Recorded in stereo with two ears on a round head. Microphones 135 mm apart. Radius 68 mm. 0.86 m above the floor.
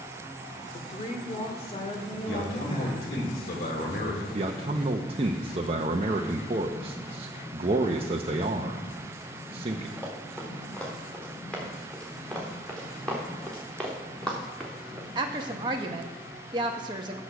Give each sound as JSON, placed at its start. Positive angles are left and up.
{"t": 0.7, "sound": "a woman speaking", "side_deg": 50, "distance_m": 1.7}
{"t": 2.3, "sound": "a man speaking", "side_deg": 65, "distance_m": 3.0}
{"t": 4.3, "sound": "a man speaking", "side_deg": -40, "distance_m": 0.7}
{"t": 10.0, "sound": "running footsteps", "side_deg": 10, "distance_m": 5.0}
{"t": 15.2, "sound": "a woman speaking", "side_deg": -30, "distance_m": 0.7}